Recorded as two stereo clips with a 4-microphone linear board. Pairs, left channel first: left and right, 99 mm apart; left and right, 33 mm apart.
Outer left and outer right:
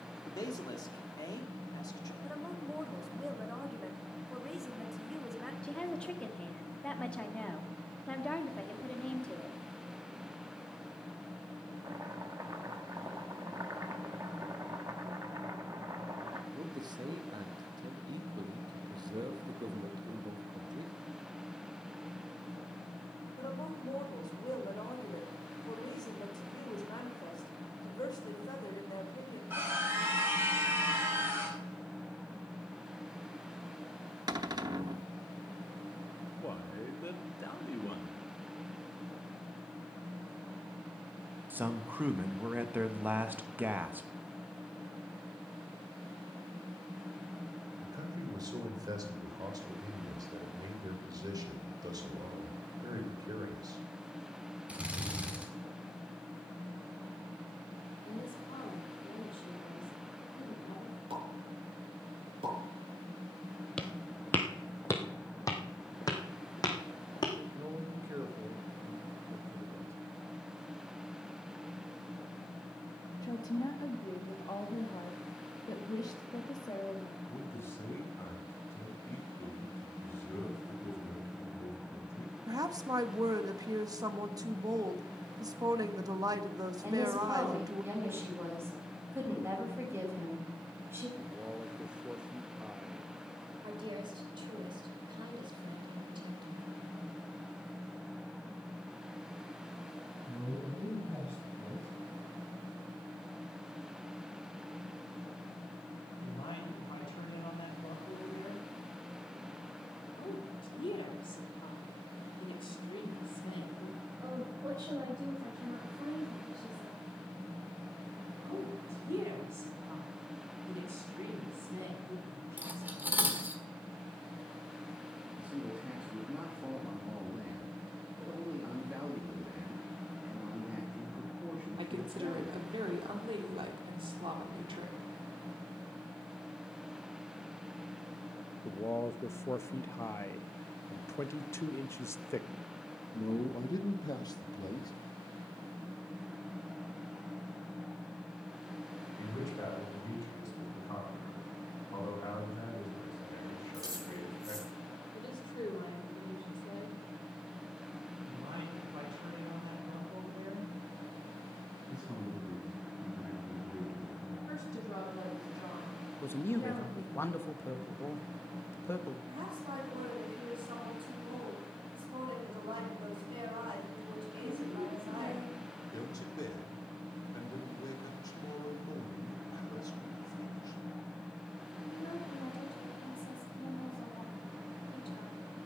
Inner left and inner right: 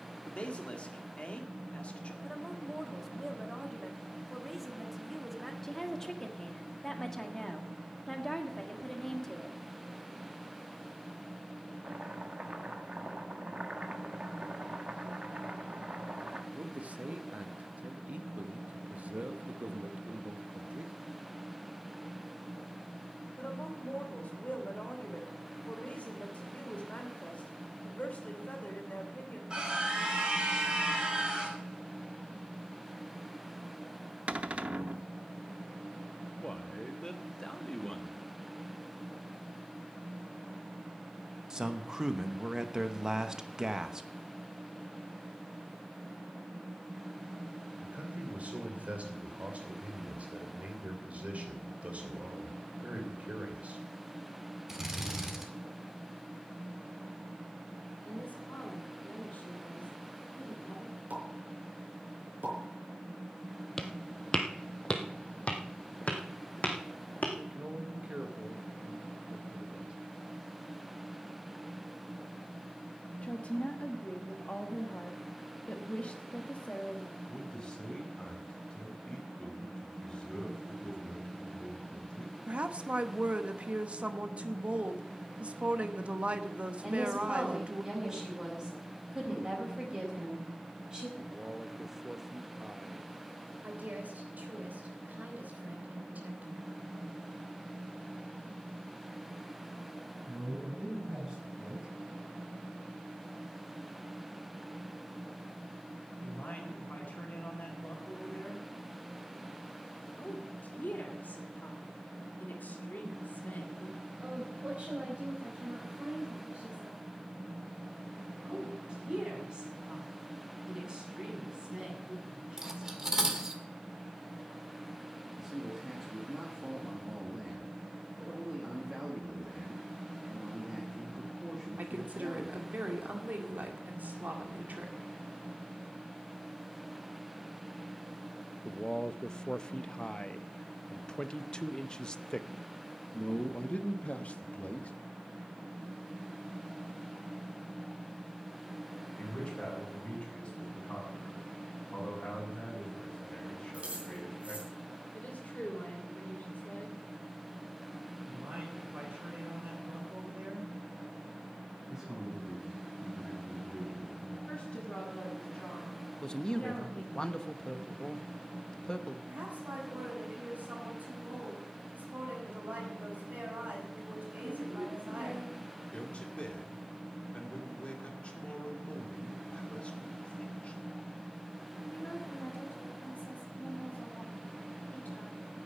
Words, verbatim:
The basilisk, eh, messenger? But among mortals, will and argument, for raising them to you is not... She has a trick in hand, that much I know. But I'm darned if I can put a name to it. Would the same act not equally preserve the government in both countries? But among mortals, will and argument, for raising them to you is manifest, conversely feathered in their opinion. Why, the dowdy one. Some crewmen were at their last gasp. The country was so infested with hostile Indians that it made their position, thus alone, very precarious. Do not agree with all her heart, but wished that the ceremony would the same act not equally preserve the government in both countries? Perhaps my word appears somewhat too bold, postponing the delight of those and fair eyes. And Miss young as she was, couldn't never forgive him. She all of the forcing eye. Our dearest, truest, kindest friend. What shall I do if I cannot find him? She said. Oh, years. Oh, the extreme snake. A single tax would not fall on all land, but only on valuable land, and on that in proportion to I consider it a very unladylike and slovenly trick. The walls were four feet high and twenty-two inches thick. No, I didn't pass the plate. He wished that was Demetrius was the conqueror, although Alan had his mercenary showed great effect. It is true, I am Demetrius said. Do you mind if I turn it on that lump over there? This one will be. First to draw the light to draw. It was a new river with wonderful purple water. Purple. Perhaps my word appears somewhat too bold. The light of those fair eyes was gazing by his eye. Go to bed, and when you wake up tomorrow morning, I rest you finish. No, no, Princess, no, no, no, no.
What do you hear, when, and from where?
0.2 s a man speaking: 45° left (ahead or behind), 1.7 m
2.2 s a woman speaking: 5° right (ahead or behind), 1.6 m
5.6 s a woman speaking: 10° left (ahead or behind), 1.7 m
11.8 s chopping: 40° right (ahead or behind), 1.2 m
16.5 s a man speaking: 50° right (ahead or behind), 0.8 m
23.4 s a woman speaking: 50° left (ahead or behind), 2.5 m
29.5 s a scream: 25° right (ahead or behind), 5.5 m
34.3 s a cupboard door: 50° right (ahead or behind), 0.7 m
36.4 s a man speaking: 25° left (ahead or behind), 1.2 m
41.5 s a man speaking: 20° right (ahead or behind), 0.9 m
47.8 s a man speaking: 50° right (ahead or behind), 3 m
54.7 s a drill: 15° right (ahead or behind), 2 m
58.0 s a woman speaking: 75° left (ahead or behind), 3 m
61.1 s a pop: 85° right, 4.5 m
63.8 s footsteps: 10° left (ahead or behind), 1.3 m; by 67.3 s 50° left (ahead or behind), 2.5 m
67.4 s a man speaking: 30° right (ahead or behind), 1.2 m
73.2 s a woman speaking: 45° left (ahead or behind), 1.0 m
77.3 s a man speaking: 30° left (ahead or behind), 3.5 m
82.5 s a woman speaking: 45° right (ahead or behind), 0.9 m
86.8 s a woman speaking: 25° right (ahead or behind), 3.5 m
91.2 s a man speaking: 10° right (ahead or behind), 0.9 m
93.6 s a woman speaking: 65° right (ahead or behind), 3.5 m
100.3 s a man speaking: 15° right (ahead or behind), 6.5 m
106.2 s a man speaking: 65° left (ahead or behind), 2.5 m
110.2 s a woman speaking: 70° left (ahead or behind), 2.5 m
114.2 s a woman speaking: 40° right (ahead or behind), 3.5 m
118.4 s a woman speaking: 30° right (ahead or behind), 6.5 m
122.6 s cutlery clinking: 20° right (ahead or behind), 1.6 m
125.4 s a man speaking: 15° right (ahead or behind), 1.5 m
131.8 s a woman speaking: 70° right (ahead or behind), 2 m
138.7 s a man speaking: 30° left (ahead or behind), 0.6 m
143.1 s a man speaking: 45° left (ahead or behind), 1.0 m
149.2 s a man speaking: 40° left (ahead or behind), 5 m
153.7 s keys jangling: 40° right (ahead or behind), 4 m
155.1 s a woman speaking: 55° left (ahead or behind), 3 m
158.2 s a man speaking: 60° right (ahead or behind), 4 m
161.9 s a man speaking: 10° right (ahead or behind), 5 m
164.5 s a woman speaking: 40° left (ahead or behind), 5 m
166.2 s a man speaking: 25° left (ahead or behind), 0.9 m
169.3 s a woman speaking: 70° right (ahead or behind), 5 m
174.4 s a woman speaking: 35° right (ahead or behind), 6.5 m
175.9 s a man speaking: 45° left (ahead or behind), 2 m
181.9 s a woman speaking: 65° left (ahead or behind), 2.5 m